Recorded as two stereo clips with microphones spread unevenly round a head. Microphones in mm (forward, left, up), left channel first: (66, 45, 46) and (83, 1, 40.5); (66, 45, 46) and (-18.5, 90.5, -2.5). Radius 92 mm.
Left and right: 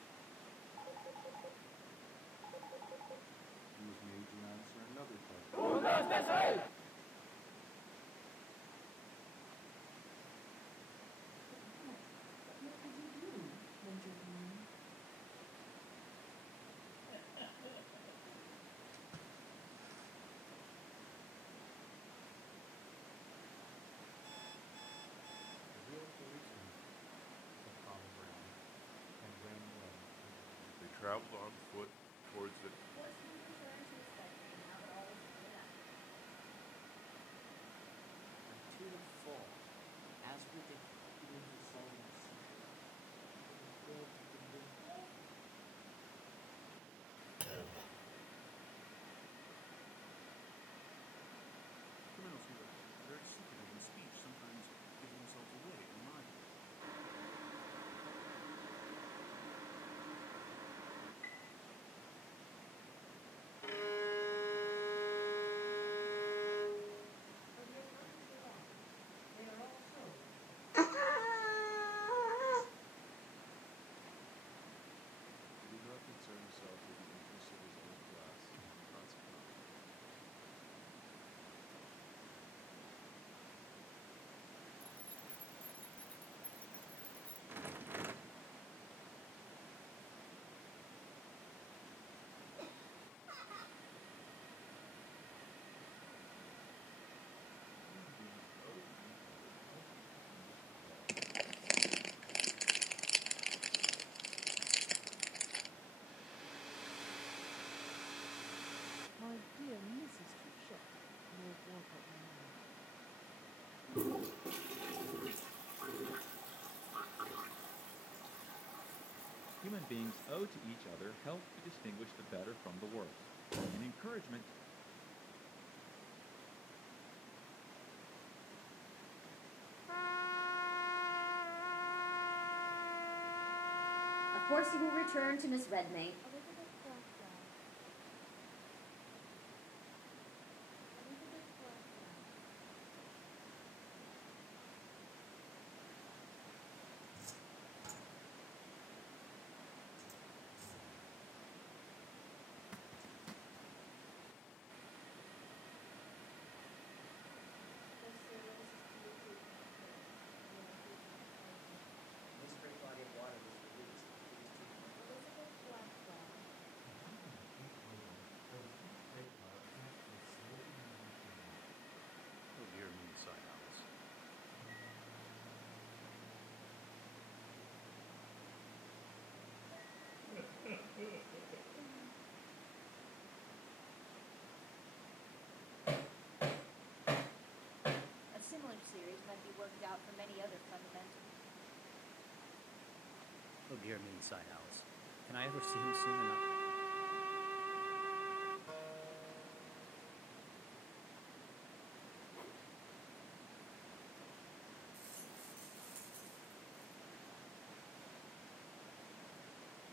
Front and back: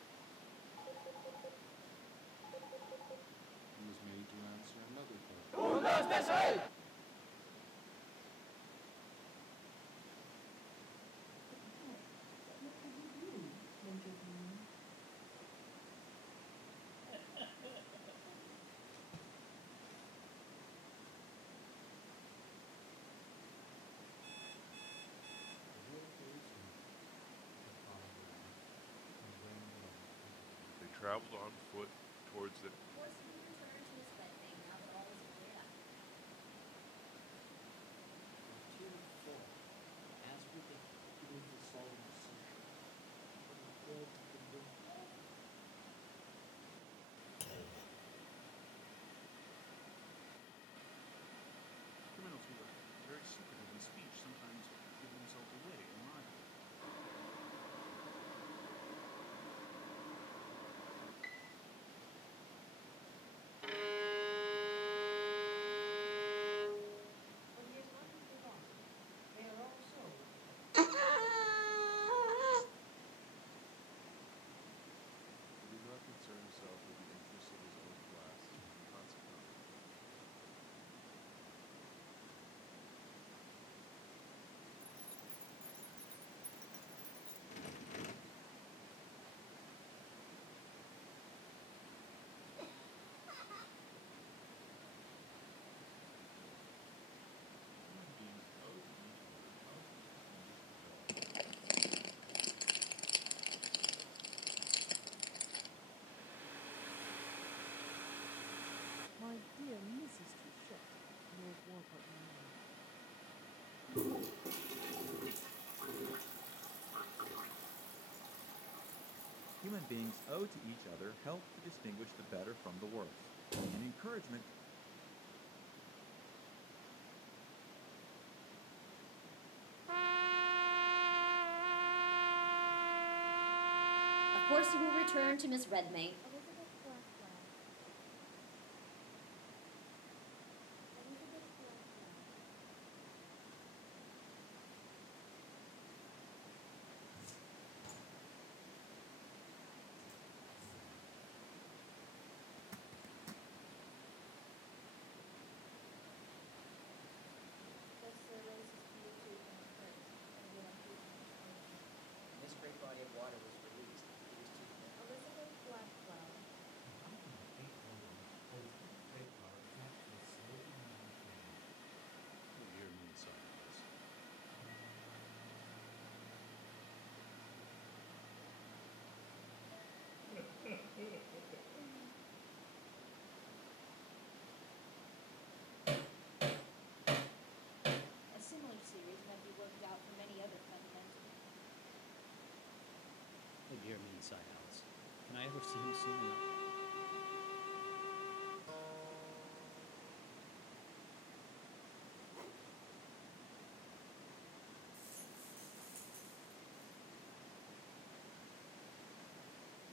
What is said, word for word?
He was made to answer another question. Un, dos, tres, ahí! They traveled on foot towards the... To the fall, as predicted in the following century, the world of the moon. Criminals who are very secretive in speech sometimes give themselves away in lying. Concern himself with the interests of his own class, consequently. My dear Missus Touchette, Lord Walcott, human beings owe to each other help to distinguish the better from the worse, and encouragement Of course you will return to Miss Redmayne. This great body of water was released. Elizabeth Blackwell. Oh dear me, silence. A similar series might be worked out for many other fundamentals. Oh dear me, sighed Alice. Can I ever see him soon enough?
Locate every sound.
0.8 s a phone ringing: 90° right, 3 m
3.8 s a man speaking: 170° left, 2 m
5.5 s a shout: 140° left, 0.6 m
11.5 s a woman speaking: 120° right, 4 m
17.1 s laughter: 120° left, 3 m
18.9 s a splash: 80° right, 2.5 m
24.2 s an alarm clock: 170° left, 3.5 m
25.7 s a man speaking: 15° right, 3.5 m
30.8 s a man speaking: 80° left, 1.2 m
32.8 s a woman speaking: 160° left, 5.5 m
38.5 s a man speaking: 45° right, 2 m
41.2 s a man speaking: 95° left, 3 m
44.8 s a child speaking: 25° right, 3.5 m
47.4 s a clunk: 5° right, 0.5 m
52.1 s a man speaking: 65° left, 1.6 m
56.8 s boiling: 90° right, 1.5 m
61.2 s a piano: 70° left, 0.9 m
63.6 s a violin: 80° left, 1.1 m
67.6 s a woman speaking: 125° left, 5.5 m
70.7 s a scream: 165° left, 1.9 m
75.6 s a man speaking: 160° right, 1.0 m
78.5 s a thud: 15° right, 3.5 m
84.8 s keys jangling: 55° left, 2.0 m
87.5 s a rattle: 40° right, 1.1 m
92.6 s laughter: 130° right, 1.5 m
97.9 s a man speaking: 125° left, 7 m
101.1 s crushing: 25° left, 1.3 m
106.1 s a hair dryer: 150° right, 0.7 m
109.2 s a woman speaking: 150° right, 0.7 m
113.9 s a toilet flushing: 145° right, 2.5 m
119.6 s a man speaking: 175° right, 0.7 m
123.5 s a door slam: 150° right, 2.5 m
129.9 s a trumpet: 115° left, 0.5 m
134.3 s a woman speaking: 165° left, 2.5 m
136.2 s a woman speaking: 140° right, 1.1 m
141.0 s a woman speaking: straight behind, 3 m
147.0 s a cupboard door: 80° right, 2.5 m
152.6 s a zipper: 145° right, 0.6 m
158.0 s a woman speaking: 105° left, 5 m
162.3 s a man speaking: 110° left, 5.5 m
165.0 s a woman speaking: 90° left, 4 m
166.8 s a man speaking: 140° left, 7.5 m
172.6 s a man speaking: 35° right, 1.2 m
174.5 s a microwave: 110° right, 4 m
180.3 s laughter: 125° right, 2 m
185.9 s hammering: straight behind, 3 m
188.3 s a woman speaking: 10° right, 3 m
193.7 s a man speaking: 65° right, 0.6 m
195.4 s a violin: 15° right, 2.5 m
198.7 s a guitar: 150° right, 3 m
202.3 s a whoosh: 70° left, 1.4 m
204.9 s a rattle: 135° right, 3.5 m